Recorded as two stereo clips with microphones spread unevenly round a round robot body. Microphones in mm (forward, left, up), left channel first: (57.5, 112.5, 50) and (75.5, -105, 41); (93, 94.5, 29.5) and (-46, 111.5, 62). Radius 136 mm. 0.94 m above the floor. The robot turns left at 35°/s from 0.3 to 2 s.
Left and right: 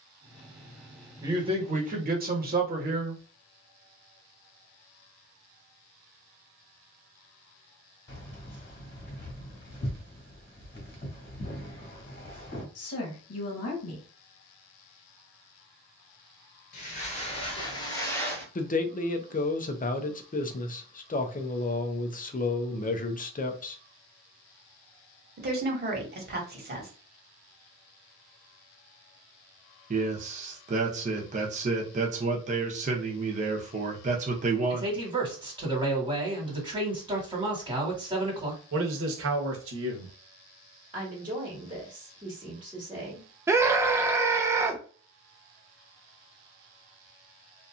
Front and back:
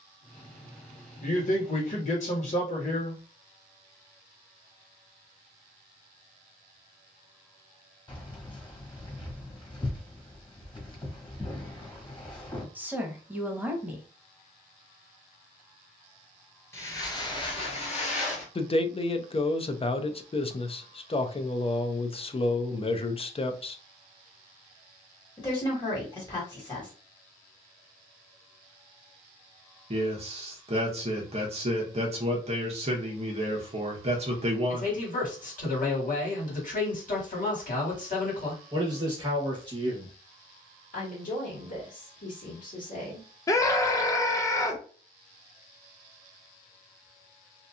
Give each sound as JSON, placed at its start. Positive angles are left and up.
{"t": 1.2, "sound": "a man speaking", "azimuth_deg": -10, "distance_m": 1.2}
{"t": 8.1, "sound": "keys jangling", "azimuth_deg": 50, "distance_m": 1.7}
{"t": 12.8, "sound": "a woman speaking", "azimuth_deg": 90, "distance_m": 1.0}
{"t": 16.7, "sound": "footsteps", "azimuth_deg": 70, "distance_m": 1.1}
{"t": 18.6, "sound": "a man speaking", "azimuth_deg": 40, "distance_m": 0.6}
{"t": 25.4, "sound": "a woman speaking", "azimuth_deg": -55, "distance_m": 1.4}
{"t": 29.9, "sound": "a man speaking", "azimuth_deg": -135, "distance_m": 0.7}
{"t": 34.7, "sound": "a man speaking", "azimuth_deg": -20, "distance_m": 1.8}
{"t": 38.7, "sound": "a man speaking", "azimuth_deg": -115, "distance_m": 0.9}
{"t": 40.9, "sound": "a woman speaking", "azimuth_deg": -15, "distance_m": 1.6}
{"t": 43.5, "sound": "a scream", "azimuth_deg": -20, "distance_m": 0.6}